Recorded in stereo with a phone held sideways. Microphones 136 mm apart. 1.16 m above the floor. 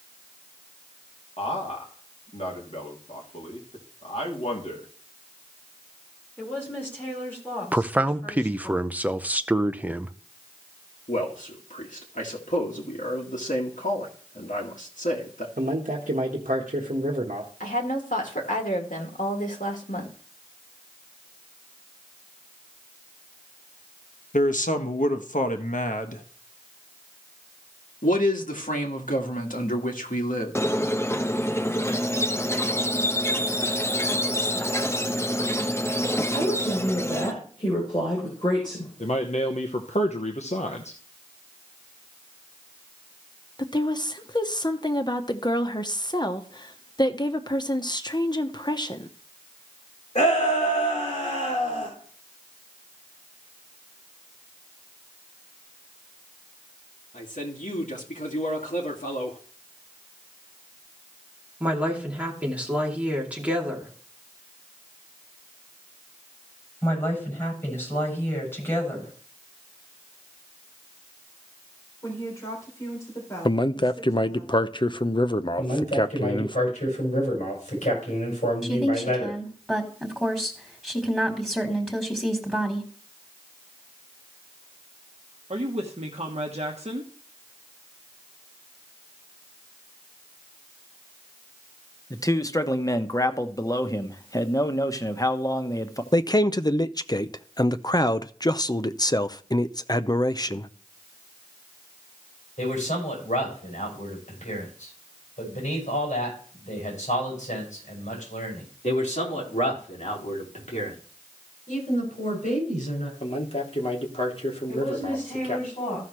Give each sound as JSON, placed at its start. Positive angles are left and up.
{"t": 1.4, "sound": "a man speaking", "side_deg": 50, "distance_m": 2.5}
{"t": 6.4, "sound": "a woman speaking", "side_deg": 15, "distance_m": 4.5}
{"t": 7.7, "sound": "a man speaking", "side_deg": -10, "distance_m": 0.6}
{"t": 11.1, "sound": "a man speaking", "side_deg": 70, "distance_m": 2.0}
{"t": 15.6, "sound": "a man speaking", "side_deg": -70, "distance_m": 1.3}
{"t": 17.6, "sound": "a woman speaking", "side_deg": 70, "distance_m": 2.0}
{"t": 24.3, "sound": "a man speaking", "side_deg": 70, "distance_m": 0.9}
{"t": 28.0, "sound": "a man speaking", "side_deg": 85, "distance_m": 1.7}
{"t": 30.6, "sound": "a squeak", "side_deg": 20, "distance_m": 0.6}
{"t": 36.3, "sound": "a woman speaking", "side_deg": 35, "distance_m": 4.0}
{"t": 39.0, "sound": "a man speaking", "side_deg": 55, "distance_m": 0.9}
{"t": 43.6, "sound": "a woman speaking", "side_deg": 30, "distance_m": 0.9}
{"t": 50.1, "sound": "a shout", "side_deg": 50, "distance_m": 3.5}
{"t": 57.1, "sound": "a man speaking", "side_deg": 70, "distance_m": 2.0}
{"t": 61.6, "sound": "a woman speaking", "side_deg": -10, "distance_m": 2.5}
{"t": 66.8, "sound": "a woman speaking", "side_deg": 20, "distance_m": 6.0}
{"t": 72.0, "sound": "a woman speaking", "side_deg": 25, "distance_m": 3.5}
{"t": 73.5, "sound": "a man speaking", "side_deg": 35, "distance_m": 0.6}
{"t": 75.6, "sound": "a man speaking", "side_deg": 60, "distance_m": 5.0}
{"t": 78.6, "sound": "a woman speaking", "side_deg": -5, "distance_m": 1.5}
{"t": 85.5, "sound": "a woman speaking", "side_deg": -50, "distance_m": 1.2}
{"t": 92.1, "sound": "a man speaking", "side_deg": 25, "distance_m": 0.8}
{"t": 96.1, "sound": "a man speaking", "side_deg": 30, "distance_m": 0.5}
{"t": 102.6, "sound": "a man speaking", "side_deg": 65, "distance_m": 6.0}
{"t": 108.8, "sound": "a man speaking", "side_deg": 60, "distance_m": 3.5}
{"t": 111.7, "sound": "a woman speaking", "side_deg": 65, "distance_m": 6.5}
{"t": 113.2, "sound": "a man speaking", "side_deg": 50, "distance_m": 2.0}
{"t": 114.7, "sound": "a woman speaking", "side_deg": 50, "distance_m": 7.5}